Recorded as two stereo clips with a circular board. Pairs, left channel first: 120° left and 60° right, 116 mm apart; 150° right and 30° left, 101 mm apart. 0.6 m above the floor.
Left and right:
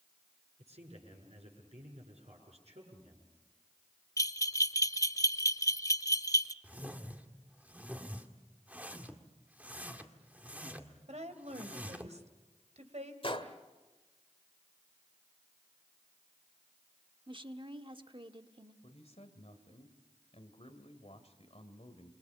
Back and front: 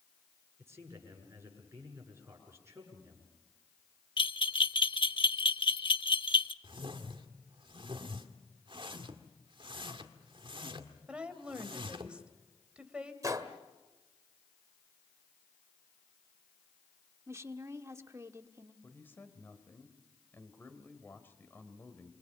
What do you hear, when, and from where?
0.6 s a man speaking: 35° right, 8 m
4.2 s a bell: straight behind, 0.6 m
6.6 s a whoosh: 15° left, 1.9 m
11.1 s a woman speaking: 50° right, 2.5 m
13.2 s a gunshot: 85° left, 1.9 m
17.3 s a woman speaking: 30° right, 1.3 m
18.8 s a man speaking: 140° left, 2.5 m